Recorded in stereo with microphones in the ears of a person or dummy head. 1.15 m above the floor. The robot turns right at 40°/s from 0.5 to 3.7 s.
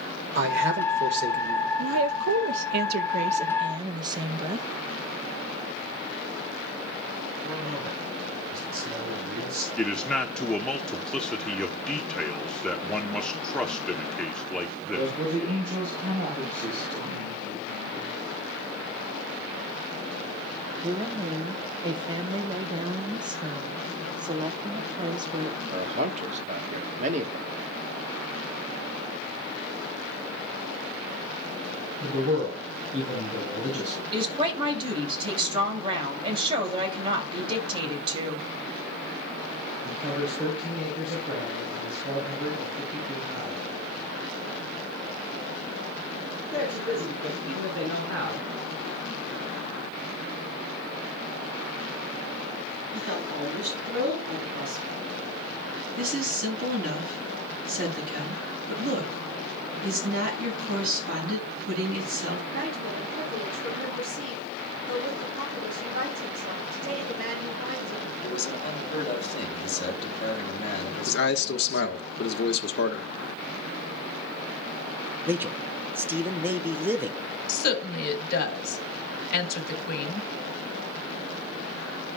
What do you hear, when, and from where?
0.3 s a man speaking: 110° right, 1.4 m; by 1.7 s 60° right, 1.4 m
1.8 s a woman speaking: 105° right, 0.6 m; by 4.7 s 25° right, 0.6 m
7.4 s a man speaking: 60° right (ahead or behind), 6 m
9.8 s a man speaking: centre (ahead or behind), 0.6 m
14.9 s a man speaking: 60° right (ahead or behind), 4.5 m
20.8 s a woman speaking: 25° right (ahead or behind), 0.8 m
25.7 s a man speaking: 45° right (ahead or behind), 1.2 m
32.0 s a man speaking: 45° right (ahead or behind), 5.5 m
34.1 s a woman speaking: 35° right (ahead or behind), 2.5 m
39.8 s a man speaking: 35° right (ahead or behind), 4.5 m
46.5 s a man speaking: 75° right (ahead or behind), 5 m
52.9 s a woman speaking: 55° right (ahead or behind), 7 m
56.0 s a woman speaking: 55° right (ahead or behind), 6 m
62.5 s a woman speaking: 55° right (ahead or behind), 5.5 m
68.2 s a man speaking: 35° left (ahead or behind), 2.5 m
71.1 s a man speaking: 55° left (ahead or behind), 1.2 m
75.3 s a man speaking: 15° right (ahead or behind), 0.8 m
77.5 s a woman speaking: 60° left (ahead or behind), 2 m